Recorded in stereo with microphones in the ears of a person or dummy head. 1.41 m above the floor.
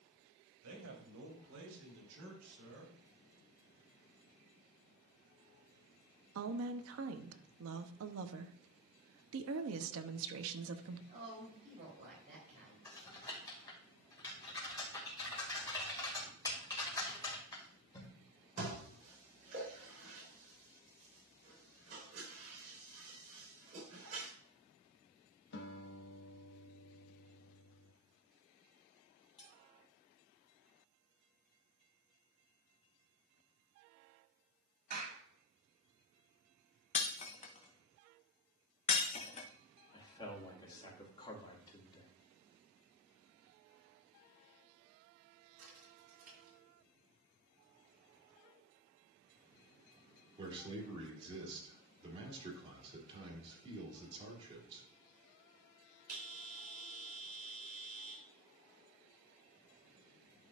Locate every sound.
0.6 s a man speaking: 85° right, 3 m; by 2.9 s 60° right (ahead or behind), 5.5 m
6.3 s a woman speaking: 70° right (ahead or behind), 0.9 m
11.1 s a woman speaking: 40° right (ahead or behind), 3.5 m
12.8 s typing on a keyboard: 20° left (ahead or behind), 2.0 m
18.6 s dishes clattering: 40° right (ahead or behind), 4.5 m
25.5 s a guitar: 65° left (ahead or behind), 1.4 m
29.4 s cutlery clinking: 30° left (ahead or behind), 2.5 m
34.9 s a clap: 50° right (ahead or behind), 2.0 m
37.0 s breaking glass: 35° left (ahead or behind), 1.3 m
39.9 s a man speaking: 30° left (ahead or behind), 2.5 m
45.6 s a crack: 50° right (ahead or behind), 5 m
50.4 s a man speaking: 30° right (ahead or behind), 3 m
56.1 s a bell: 45° right (ahead or behind), 4 m